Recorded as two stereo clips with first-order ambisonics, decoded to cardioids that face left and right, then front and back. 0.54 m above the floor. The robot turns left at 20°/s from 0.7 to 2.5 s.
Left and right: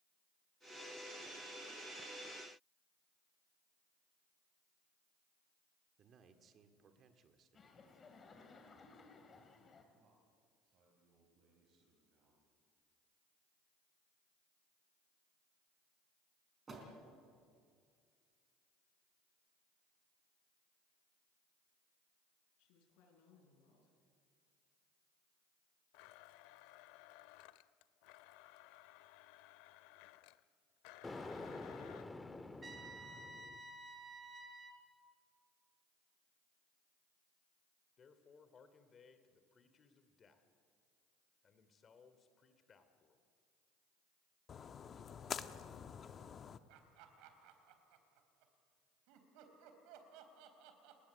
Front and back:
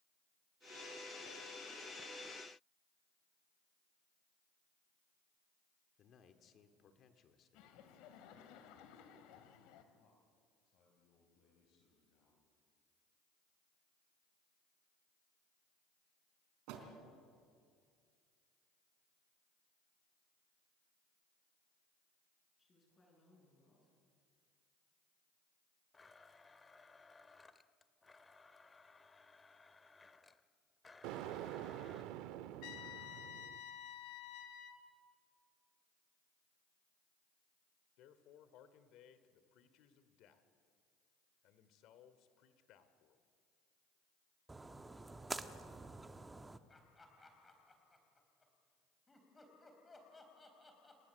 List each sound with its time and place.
6.0 s a man speaking: 45° right, 1.7 m
7.5 s laughter: 20° left, 2.5 m
9.9 s a man speaking: 40° right, 4 m
16.7 s a door slam: 160° right, 4 m
22.6 s a woman speaking: 75° left, 7.5 m
25.9 s a blender: 80° left, 0.7 m
31.0 s an explosion: 170° left, 0.8 m
32.6 s a trumpet: 20° right, 2 m
38.0 s a man speaking: 30° left, 1.9 m
44.5 s a splash: 110° left, 0.7 m
46.7 s laughter: 80° right, 4 m